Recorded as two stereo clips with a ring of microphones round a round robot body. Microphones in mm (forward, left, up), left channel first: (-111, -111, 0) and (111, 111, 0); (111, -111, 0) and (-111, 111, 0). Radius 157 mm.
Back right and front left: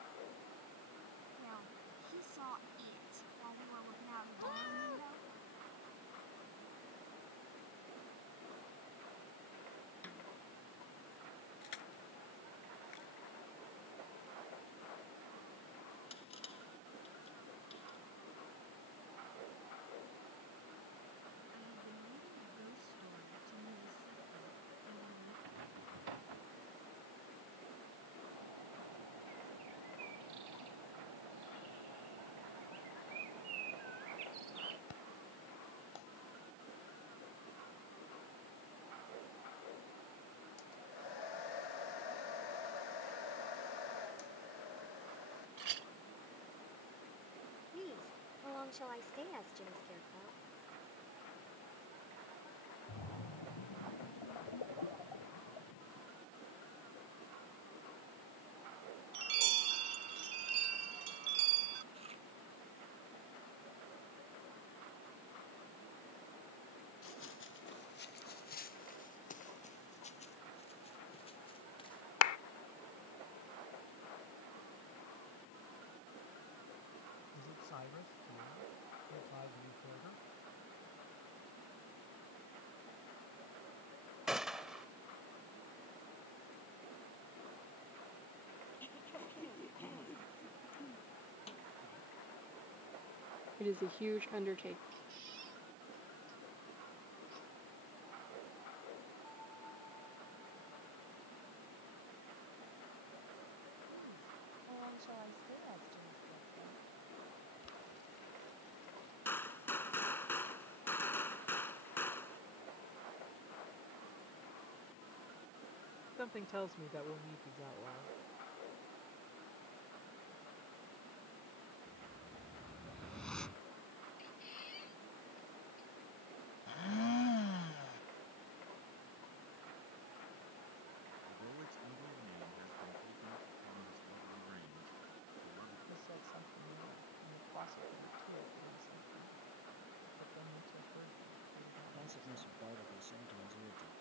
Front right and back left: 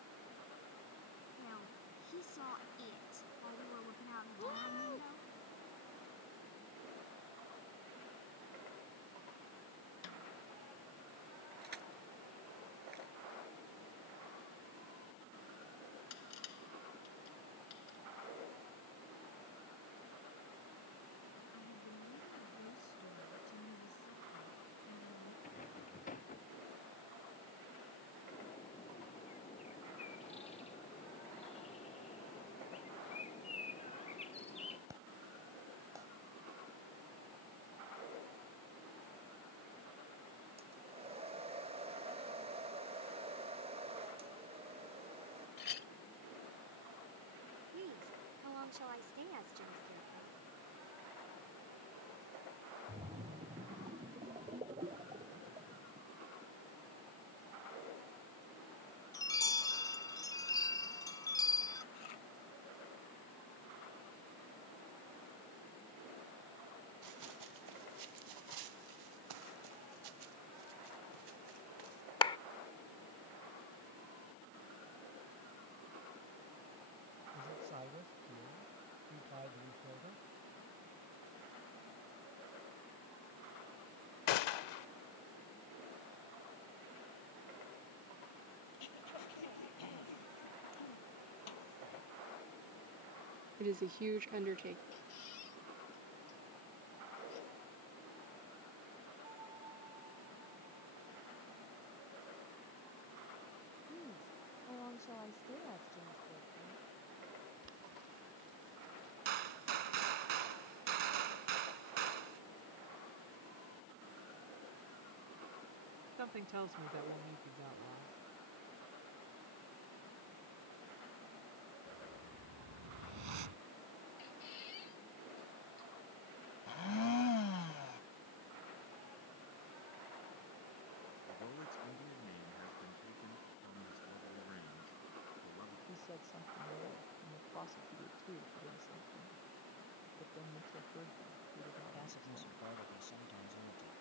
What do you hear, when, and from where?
1.4 s a woman speaking: 10° left
4.4 s a cat meowing: 115° right
10.0 s a snare drum: 50° right
11.6 s crushing: 165° right
16.1 s crushing: 60° right
21.5 s a woman speaking: 5° right
25.4 s a rattle: 25° left
28.3 s a bird: 25° left
34.9 s an explosion: 145° right
40.6 s a hair dryer: 150° right
45.6 s a clink: 15° left
47.7 s a woman speaking: 135° left
52.9 s a splash: 150° right
59.1 s a chime: 35° left
61.9 s chewing: 30° right
67.0 s running footsteps: 175° left; by 72.0 s 150° left
72.2 s a clap: 115° right
77.3 s a man speaking: 155° right
84.3 s a gunshot: 45° right
88.7 s throat clearing: 50° right
91.5 s a snare drum: 60° right
93.6 s a woman speaking: 125° left
94.9 s a squeak: straight ahead
99.2 s a bell: 140° left
103.9 s a woman speaking: 35° left
107.6 s boiling: 175° right
109.2 s a gunshot: 140° left
116.2 s a woman speaking: 135° left
121.9 s a whoosh: 135° left
124.2 s a squeak: 70° right
126.7 s a blender: 85° right
131.3 s a man speaking: straight ahead
135.9 s a woman speaking: 35° left
141.9 s a man speaking: 30° right